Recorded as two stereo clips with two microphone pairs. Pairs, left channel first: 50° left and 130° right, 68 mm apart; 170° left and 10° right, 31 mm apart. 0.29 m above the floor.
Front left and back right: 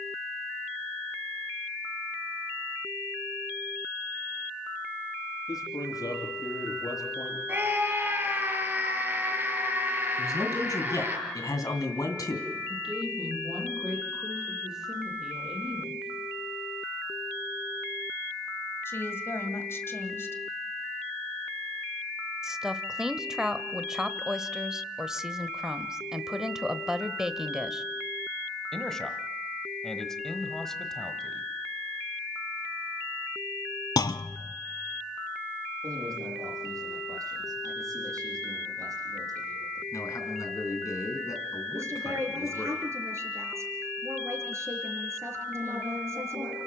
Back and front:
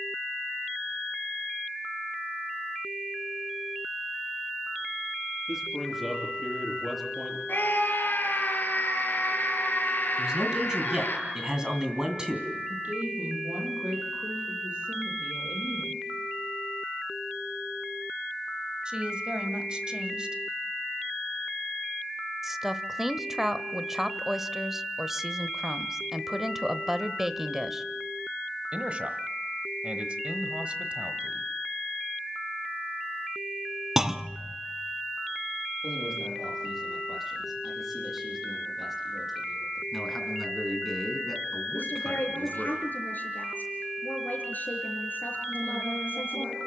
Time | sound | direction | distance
5.5 | a man speaking | 65° left | 6.5 m
7.5 | a scream | 165° left | 5.5 m
10.2 | a man speaking | 50° left | 2.5 m
12.7 | a woman speaking | 50° right | 7 m
18.9 | a woman speaking | 25° left | 1.9 m
22.4 | a woman speaking | 70° right | 0.9 m
28.7 | a man speaking | 30° right | 1.2 m
34.0 | a clunk | 55° left | 0.7 m
35.8 | a man speaking | 90° right | 7.5 m
39.9 | a man speaking | 80° left | 3 m
41.7 | a woman speaking | 175° right | 4 m
45.5 | a woman speaking | 75° right | 8.5 m